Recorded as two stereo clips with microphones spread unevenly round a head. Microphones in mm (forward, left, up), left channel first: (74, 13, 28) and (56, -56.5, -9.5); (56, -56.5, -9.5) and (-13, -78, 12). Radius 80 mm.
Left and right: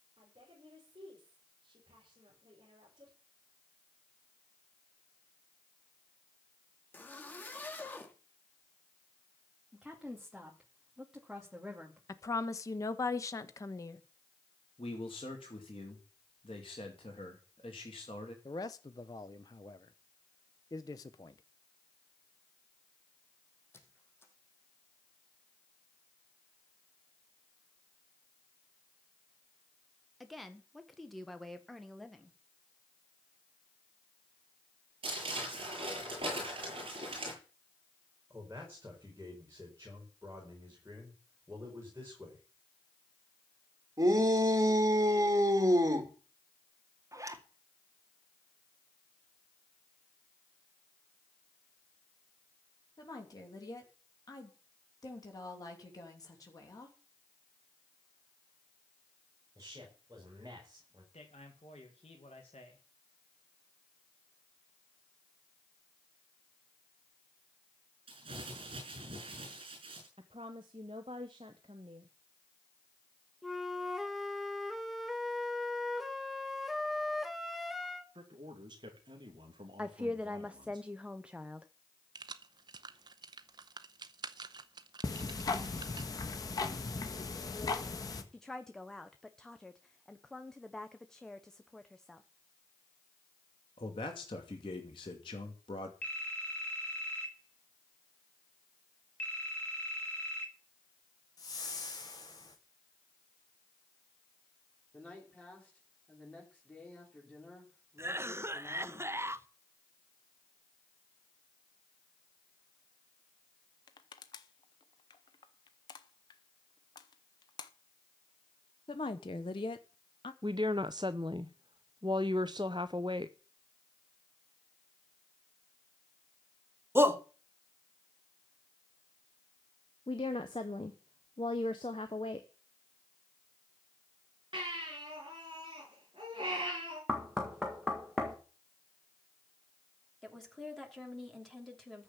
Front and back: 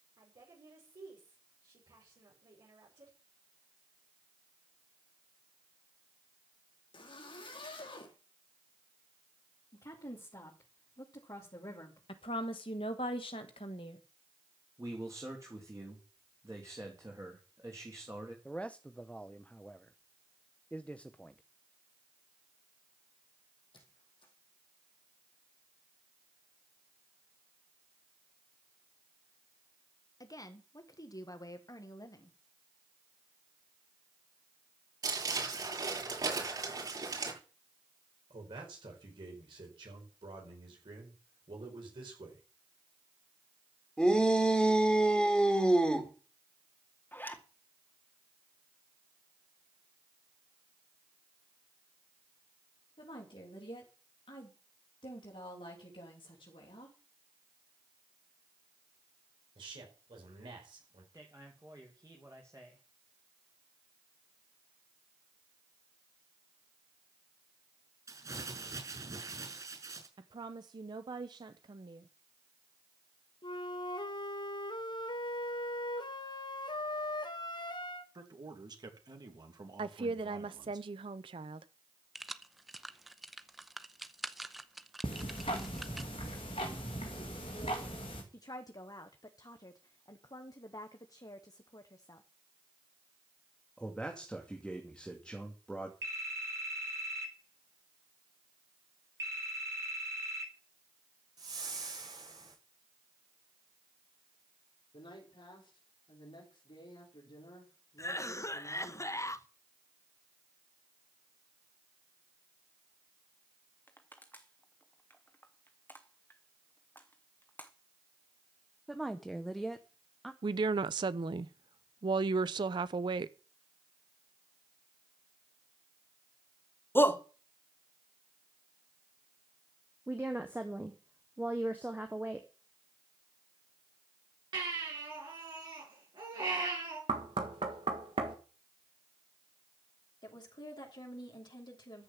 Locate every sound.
0.2 s a woman speaking: 155° right, 6 m
6.9 s a zipper: 20° left, 2 m
9.7 s a woman speaking: 15° right, 2.5 m
12.1 s a woman speaking: 45° left, 1.3 m
14.8 s a man speaking: 125° left, 2.5 m
18.4 s a man speaking: 105° left, 0.7 m
23.7 s a squeak: 50° left, 3 m
30.2 s a woman speaking: 15° right, 1.6 m
35.0 s crumpling: 140° right, 7.5 m
38.3 s a man speaking: straight behind, 5 m
44.0 s a shout: 60° right, 3 m
47.1 s a zipper: 50° right, 2.5 m
53.0 s a woman speaking: 40° left, 3 m
59.5 s a man speaking: 170° right, 5 m
61.1 s a man speaking: 120° left, 2.5 m
68.1 s crumpling: 130° right, 6.5 m
70.2 s a woman speaking: 150° right, 0.8 m
73.4 s a flute: straight ahead, 1.1 m
78.2 s a man speaking: 135° right, 2.5 m
79.8 s a woman speaking: 175° left, 0.7 m
82.2 s keys jangling: 130° right, 0.6 m
85.0 s ticking: 60° left, 1.6 m
88.3 s a woman speaking: 10° right, 1.1 m
93.8 s a man speaking: 105° left, 2.5 m
96.0 s a phone ringing: 145° left, 1.4 m
101.4 s a whoosh: 135° left, 1.0 m
104.9 s a man speaking: 5° left, 3.5 m
108.0 s a cough: 35° right, 1.1 m
113.9 s crushing: 100° left, 0.7 m
118.9 s a woman speaking: 110° left, 0.8 m
120.4 s a woman speaking: 170° right, 0.6 m
127.0 s a shout: 45° right, 2 m
130.1 s a woman speaking: 120° left, 0.7 m
134.5 s a baby crying: 170° right, 6.5 m
137.1 s knocking: 165° left, 1.5 m
140.2 s a woman speaking: 5° right, 3 m